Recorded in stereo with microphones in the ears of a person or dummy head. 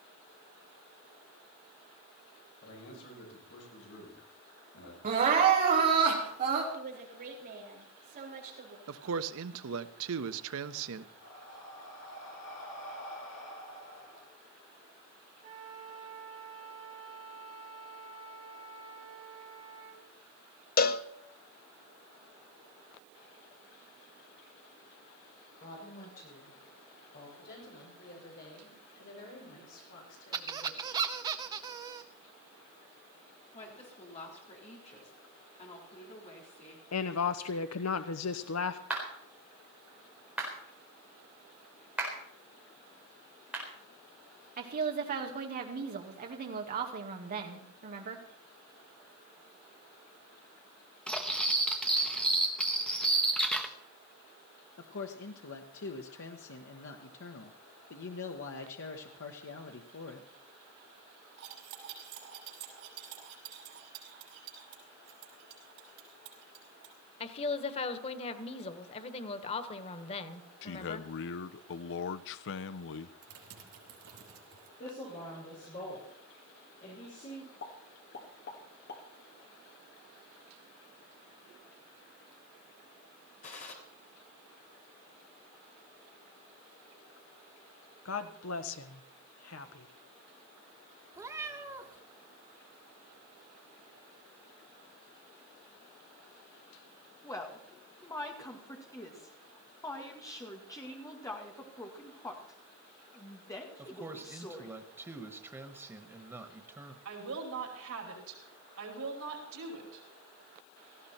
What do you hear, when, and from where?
2.6 s a man speaking: 65° left (ahead or behind), 7 m; by 4.9 s 70° left (ahead or behind), 8 m
5.0 s crying: 45° right (ahead or behind), 3 m
6.7 s a woman speaking: 50° right (ahead or behind), 6 m
8.9 s a man speaking: 70° right (ahead or behind), 1.1 m
11.2 s breathing: 75° left (ahead or behind), 6.5 m
15.4 s a flute: 40° right (ahead or behind), 3.5 m
20.8 s a cowbell: 40° left (ahead or behind), 0.6 m
25.6 s a woman speaking: 40° left (ahead or behind), 7 m
27.4 s a woman speaking: 50° left (ahead or behind), 4.5 m
30.3 s a squeak: 25° right (ahead or behind), 0.6 m
33.5 s a woman speaking: 30° left (ahead or behind), 4 m
36.9 s a woman speaking: 80° left, 0.7 m
38.9 s a clap: 10° right (ahead or behind), 4 m
44.6 s a woman speaking: 50° right (ahead or behind), 2 m
51.1 s cutlery clinking: centre (ahead or behind), 1.0 m
54.8 s a man speaking: 80° left, 1.2 m
61.4 s cutlery clinking: 70° right (ahead or behind), 6 m
67.2 s a woman speaking: 40° left (ahead or behind), 1.4 m
70.6 s a man speaking: 70° left (ahead or behind), 0.6 m
73.2 s typing on a keyboard: 70° right (ahead or behind), 4.5 m
74.8 s a woman speaking: 35° left (ahead or behind), 5.5 m
77.6 s a pop: 55° left (ahead or behind), 2.5 m
83.4 s a gunshot: 45° left (ahead or behind), 2.5 m
88.0 s a woman speaking: 70° left (ahead or behind), 1.4 m
91.1 s a cat meowing: 15° right (ahead or behind), 1.2 m
97.2 s a woman speaking: 15° left (ahead or behind), 2 m
103.8 s a man speaking: 10° right (ahead or behind), 1.2 m
107.0 s a woman speaking: 90° right, 5 m